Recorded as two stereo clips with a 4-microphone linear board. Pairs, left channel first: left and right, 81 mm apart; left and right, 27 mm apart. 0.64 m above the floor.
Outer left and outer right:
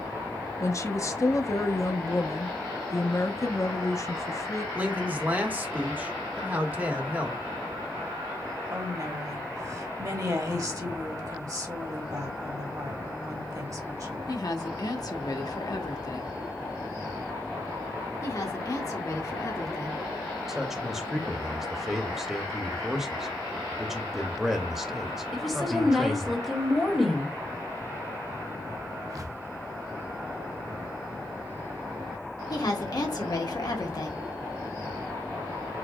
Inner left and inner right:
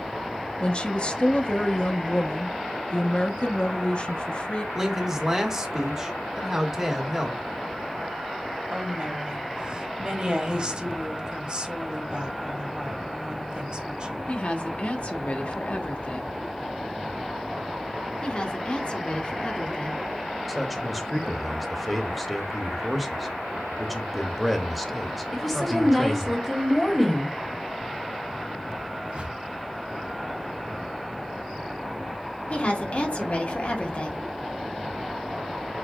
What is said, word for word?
When she was still a very young woman, the American Revolution for Freedom... Lincoln's last speech and how Tad helped. Oh, Mary, many a hasty word comes sorely back on the heart when one thinks much of it. He has an answer ready for everything. He has an answer ready for everything. Such most frequently is the fate of stampeded horses, which had been bred in the States. It was such a nice-looking morning. He has an answer ready for everything.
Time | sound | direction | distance
0.6 | a woman speaking | 35° left (ahead or behind) | 0.6 m
4.8 | a man speaking | 20° right (ahead or behind) | 1.1 m
8.7 | a woman speaking | 40° right (ahead or behind) | 1.3 m
14.3 | a woman speaking | 50° left (ahead or behind) | 0.9 m
18.2 | a woman speaking | 40° left (ahead or behind) | 1.3 m
20.5 | a man speaking | 5° right (ahead or behind) | 0.7 m
25.3 | a woman speaking | centre (ahead or behind) | 1.4 m
29.1 | a whoosh | 40° right (ahead or behind) | 0.6 m
32.5 | a woman speaking | 50° left (ahead or behind) | 1.5 m